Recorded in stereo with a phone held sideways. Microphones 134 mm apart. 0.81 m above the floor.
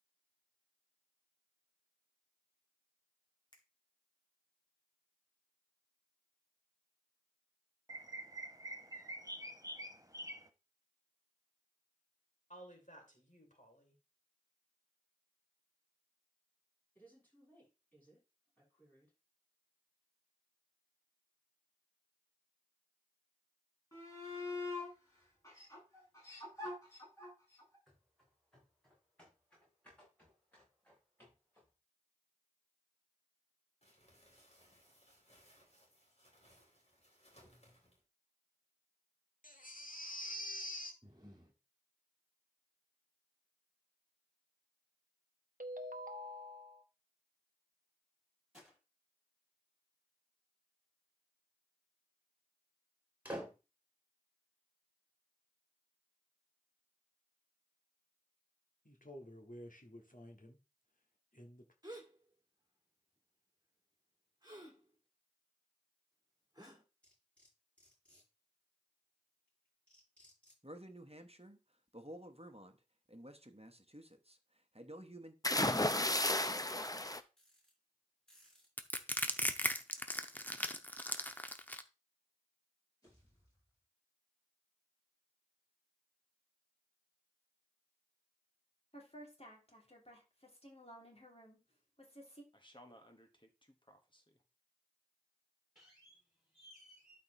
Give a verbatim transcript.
I'll leave that to you, Polly. It isn't too late, is it? I queried. He told her where she would find him, in the... Northern New Hampshire, the whole of Vermont, and western Massachusetts had no human... Her first act after breakfasting alone in her room was to see... I shall not undertake to prophesy.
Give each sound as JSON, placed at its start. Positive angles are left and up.
{"t": 3.5, "sound": "a finger snap", "side_deg": 30, "distance_m": 1.9}
{"t": 7.9, "sound": "a bird", "side_deg": -25, "distance_m": 0.7}
{"t": 12.5, "sound": "a woman speaking", "side_deg": 65, "distance_m": 3.0}
{"t": 16.9, "sound": "a woman speaking", "side_deg": 15, "distance_m": 7.0}
{"t": 23.9, "sound": "a shout", "side_deg": 25, "distance_m": 6.5}
{"t": 27.9, "sound": "running footsteps", "side_deg": 0, "distance_m": 4.5}
{"t": 33.8, "sound": "crumpling", "side_deg": 50, "distance_m": 3.0}
{"t": 39.4, "sound": "a baby crying", "side_deg": 80, "distance_m": 1.2}
{"t": 41.0, "sound": "breathing", "side_deg": -30, "distance_m": 1.6}
{"t": 45.6, "sound": "a ringtone", "side_deg": -70, "distance_m": 0.8}
{"t": 48.5, "sound": "a gunshot", "side_deg": -5, "distance_m": 7.0}
{"t": 53.2, "sound": "a door slam", "side_deg": -10, "distance_m": 3.0}
{"t": 58.9, "sound": "a man speaking", "side_deg": 75, "distance_m": 1.4}
{"t": 61.8, "sound": "a gasp", "side_deg": -30, "distance_m": 1.6}
{"t": 67.0, "sound": "cutlery clinking", "side_deg": 10, "distance_m": 7.5}
{"t": 70.6, "sound": "a man speaking", "side_deg": -45, "distance_m": 1.0}
{"t": 75.4, "sound": "a splash", "side_deg": 25, "distance_m": 0.5}
{"t": 77.4, "sound": "a rattle", "side_deg": 5, "distance_m": 3.5}
{"t": 78.8, "sound": "crushing", "side_deg": 10, "distance_m": 0.6}
{"t": 83.0, "sound": "a pop", "side_deg": 25, "distance_m": 5.5}
{"t": 88.9, "sound": "a woman speaking", "side_deg": 45, "distance_m": 2.5}
{"t": 92.5, "sound": "a man speaking", "side_deg": 35, "distance_m": 1.2}
{"t": 95.8, "sound": "a squeak", "side_deg": 0, "distance_m": 7.0}